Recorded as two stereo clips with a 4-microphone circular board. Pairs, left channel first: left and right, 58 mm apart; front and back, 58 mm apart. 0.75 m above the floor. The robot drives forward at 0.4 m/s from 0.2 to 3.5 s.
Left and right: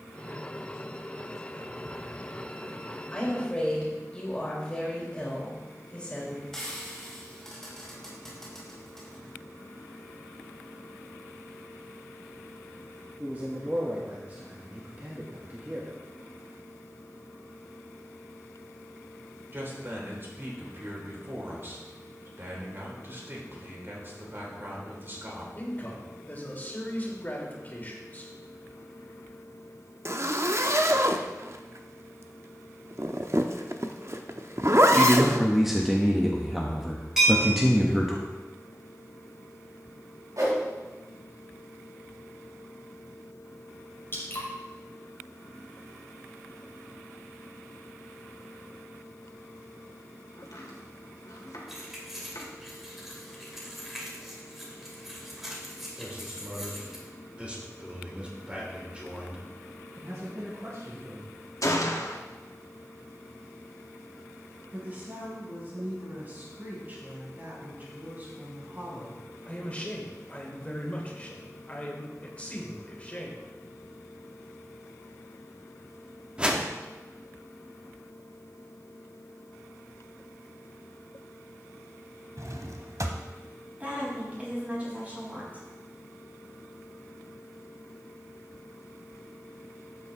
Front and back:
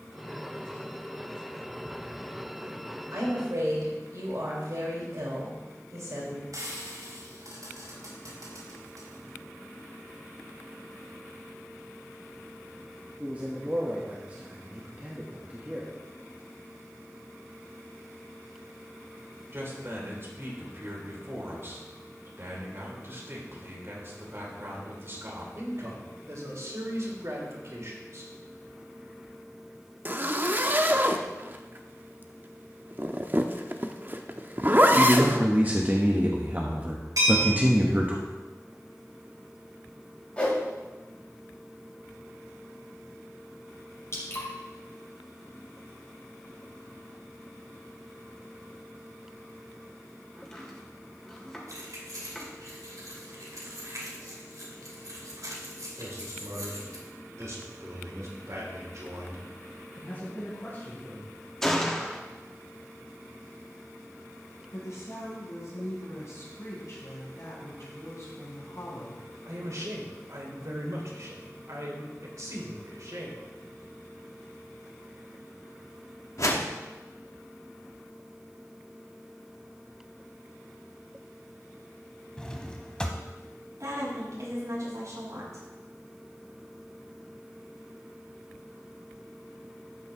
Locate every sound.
3.1 s a woman speaking: 160° left, 3.5 m
6.5 s frying: 175° left, 5.5 m
13.2 s a man speaking: 130° right, 1.4 m
19.5 s a man speaking: 135° right, 3 m
25.6 s a man speaking: 150° left, 3 m
30.1 s a zipper: 125° right, 0.7 m
34.9 s a man speaking: 170° right, 1.1 m
37.2 s a bell: 175° right, 3.5 m
40.4 s a whoosh: 70° right, 4.5 m
44.1 s dripping: 40° left, 2.5 m
50.4 s chopping: 80° left, 2.5 m
51.7 s keys jangling: 175° right, 2.5 m
56.0 s a man speaking: 160° right, 3 m
60.0 s a man speaking: 50° right, 4 m
61.6 s a gunshot: 80° left, 1.1 m
64.7 s a woman speaking: 35° right, 4.5 m
69.5 s a man speaking: 155° left, 2.5 m
76.4 s a whoosh: 20° right, 1.1 m
82.4 s a drawer: 75° right, 1.0 m
83.8 s a woman speaking: 155° right, 5.5 m